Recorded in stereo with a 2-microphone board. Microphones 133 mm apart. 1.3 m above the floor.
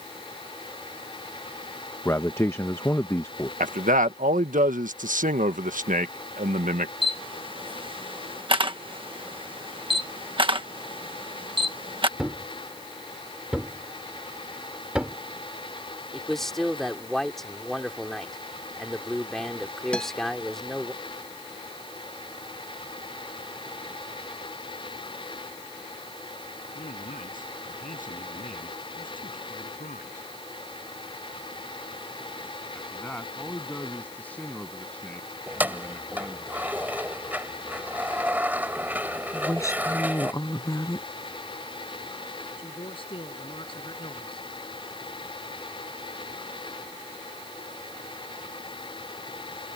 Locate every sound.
2.0 s a man speaking: 20° left (ahead or behind)
3.6 s a man speaking: 80° right
7.0 s a camera shutter: 40° right (ahead or behind)
12.2 s a thud: 5° right (ahead or behind)
16.1 s a man speaking: 5° left (ahead or behind)
19.9 s a guitar: 10° left (ahead or behind)
26.8 s a man speaking: 85° left
32.8 s a man speaking: 10° left (ahead or behind)
35.5 s keys jangling: 15° right (ahead or behind)
39.3 s a woman speaking: 25° left (ahead or behind)
42.6 s a man speaking: 40° left (ahead or behind)